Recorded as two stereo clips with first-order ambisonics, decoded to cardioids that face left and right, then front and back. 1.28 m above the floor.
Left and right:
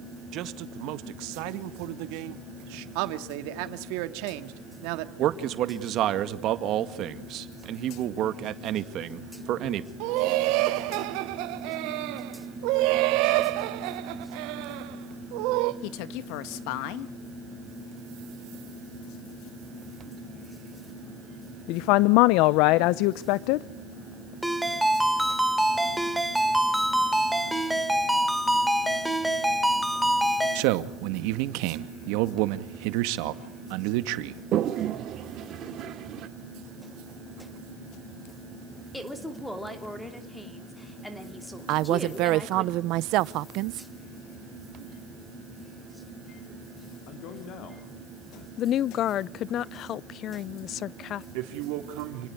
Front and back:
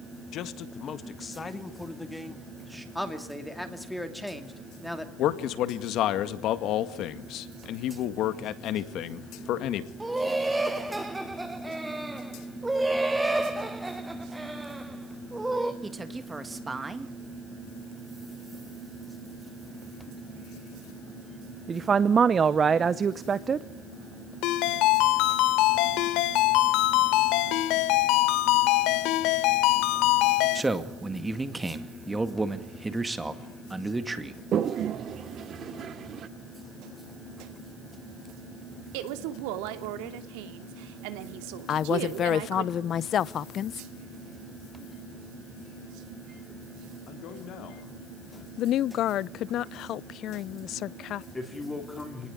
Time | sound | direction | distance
0.3 | a man speaking | 45° right | 1.5 m
3.0 | a man speaking | 85° right | 2.5 m
5.2 | a man speaking | 45° right | 2.0 m
10.0 | laughter | 95° right | 1.1 m
15.8 | a woman speaking | 100° left | 1.9 m
21.7 | a woman speaking | 110° left | 0.7 m
24.4 | a ringtone | 5° right | 1.5 m
30.6 | a man speaking | 95° right | 2 m
34.5 | a toilet flushing | 130° right | 1.2 m
38.9 | a woman speaking | 175° left | 3 m
41.7 | a woman speaking | 55° right | 0.7 m
47.1 | a man speaking | 45° left | 3 m
48.6 | a woman speaking | 45° left | 0.6 m
51.3 | a man speaking | 80° right | 3.5 m